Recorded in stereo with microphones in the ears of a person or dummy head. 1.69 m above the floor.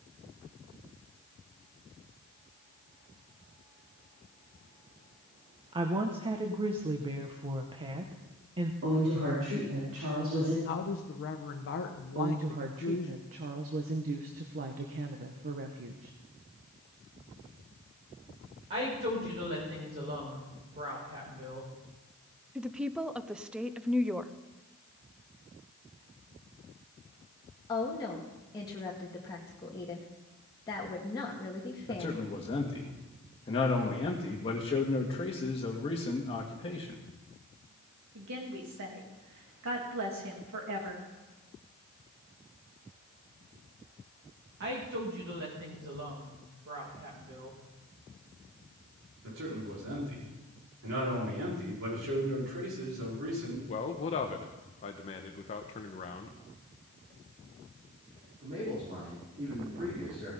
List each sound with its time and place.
5.7 s a woman speaking: 30° right (ahead or behind), 0.9 m
8.8 s a woman speaking: 80° right, 4 m
10.7 s a woman speaking: 70° left (ahead or behind), 1.0 m
12.2 s a woman speaking: 50° right (ahead or behind), 0.9 m
18.7 s a woman speaking: 35° right (ahead or behind), 5 m
22.6 s a woman speaking: 5° right (ahead or behind), 0.7 m
27.7 s a woman speaking: 20° left (ahead or behind), 1.9 m
31.9 s a man speaking: 30° left (ahead or behind), 1.8 m
38.1 s a woman speaking: 80° right, 2.5 m
44.6 s a woman speaking: 60° right (ahead or behind), 2.5 m
49.2 s a man speaking: 75° right (ahead or behind), 5.5 m
53.7 s a man speaking: 35° left (ahead or behind), 1.1 m
58.4 s a man speaking: 45° right (ahead or behind), 4.5 m